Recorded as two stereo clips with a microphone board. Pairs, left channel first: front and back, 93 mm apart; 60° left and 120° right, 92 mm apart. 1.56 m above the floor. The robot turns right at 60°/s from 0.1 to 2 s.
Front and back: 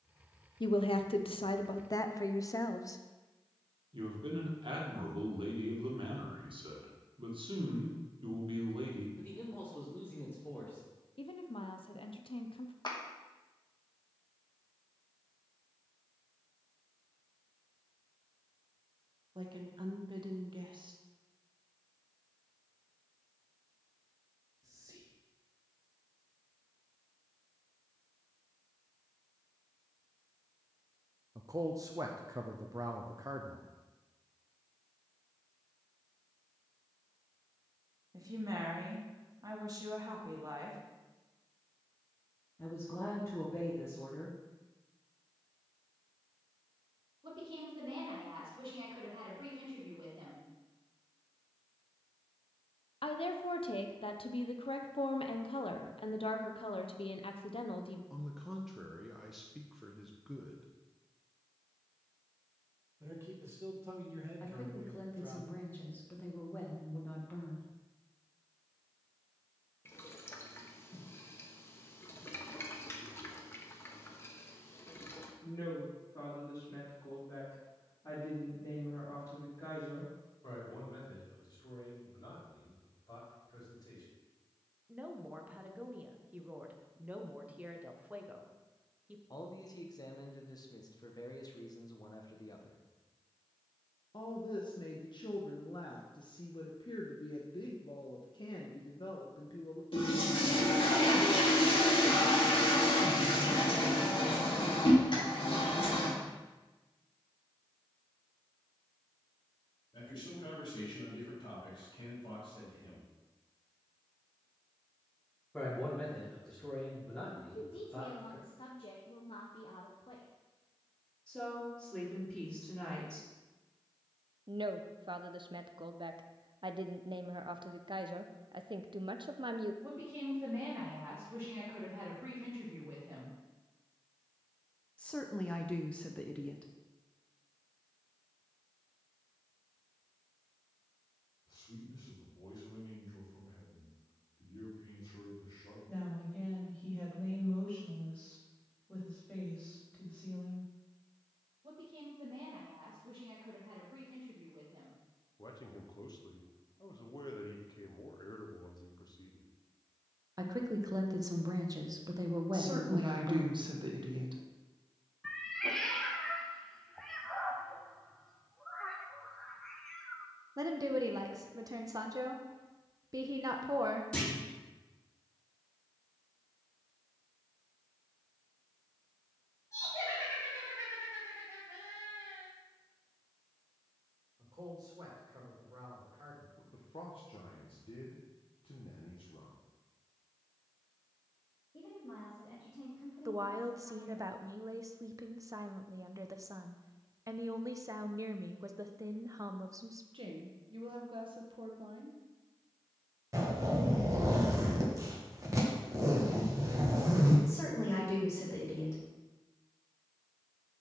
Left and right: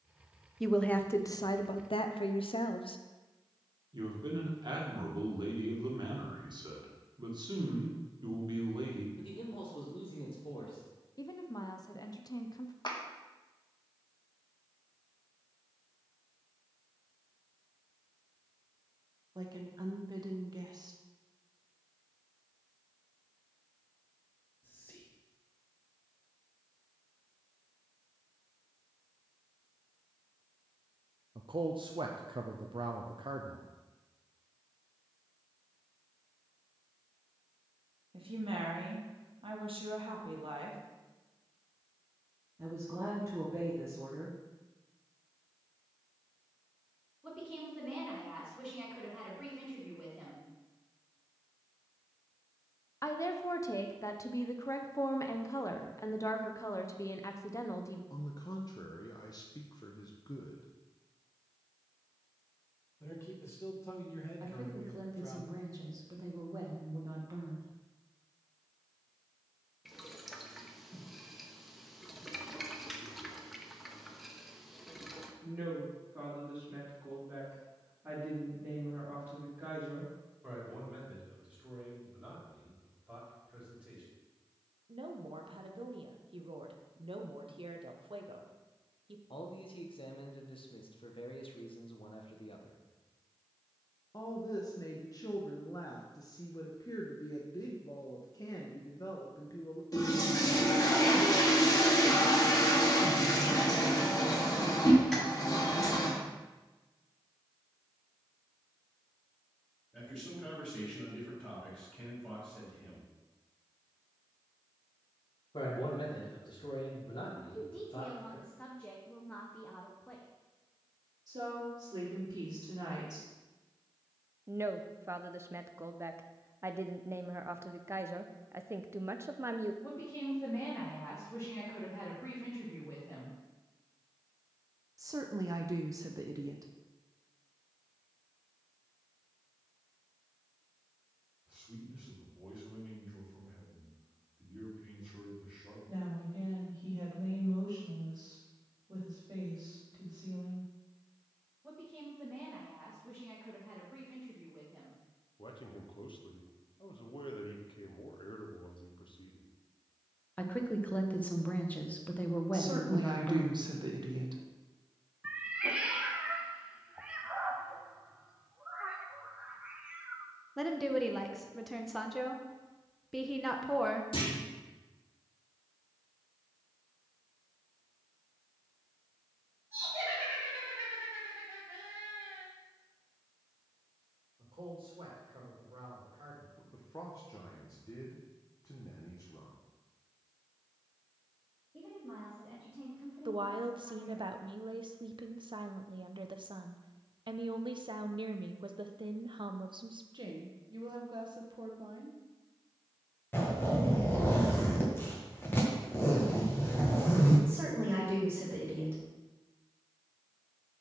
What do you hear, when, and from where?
0.6 s a woman speaking: 30° right, 0.6 m; by 3.0 s 50° left, 0.6 m
3.9 s a man speaking: 155° right, 1.7 m
9.2 s a man speaking: 70° left, 2.5 m
11.2 s a woman speaking: 15° left, 0.6 m
12.8 s a clap: 30° left, 1.2 m
19.4 s a woman speaking: 155° right, 1.2 m
24.6 s whispering: 130° left, 0.6 m
31.4 s a man speaking: 135° right, 0.6 m
38.1 s a woman speaking: 130° right, 1.5 m
42.6 s a woman speaking: 60° right, 1.2 m
47.2 s a woman speaking: 145° left, 3 m
53.0 s a woman speaking: 5° left, 0.7 m
58.1 s a man speaking: 95° left, 0.7 m
63.0 s a man speaking: 120° left, 2 m
64.4 s a woman speaking: 70° right, 1.7 m
69.8 s boiling: 35° right, 0.9 m
75.4 s a woman speaking: 50° right, 3 m
80.4 s a man speaking: 45° right, 3.5 m
84.9 s a woman speaking: 105° right, 1.0 m
89.3 s a man speaking: 45° left, 1.2 m
94.1 s a woman speaking: 20° left, 0.9 m
99.9 s a toilet flushing: 10° left, 2 m
105.1 s tapping: 30° right, 4 m
109.9 s a man speaking: 35° right, 4 m
115.5 s a man speaking: 85° left, 1.8 m
117.4 s a woman speaking: 15° right, 0.9 m
121.3 s a woman speaking: 80° right, 3.5 m
124.5 s a woman speaking: 175° right, 0.6 m
129.8 s a woman speaking: 115° left, 1.7 m
135.0 s a woman speaking: 75° right, 0.6 m
141.5 s a man speaking: 40° right, 3.5 m
145.9 s a woman speaking: 80° right, 3.5 m
151.6 s a woman speaking: 155° left, 1.7 m
155.4 s a man speaking: 40° left, 1.0 m
160.4 s a woman speaking: 135° left, 1.0 m
162.5 s a woman speaking: 150° right, 1.2 m
165.2 s a cat meowing: 80° right, 0.7 m
170.6 s a woman speaking: 150° left, 0.7 m
174.1 s a clunk: 80° left, 3 m
179.7 s laughter: 55° right, 2.5 m
184.4 s a man speaking: 135° right, 1.9 m
186.6 s a man speaking: 5° left, 1.1 m
191.7 s a woman speaking: 45° right, 2.5 m
193.2 s a woman speaking: 130° right, 0.6 m
200.1 s a woman speaking: 155° right, 1.2 m
203.3 s a zipper: 125° left, 1.4 m
207.5 s a woman speaking: 60° right, 3 m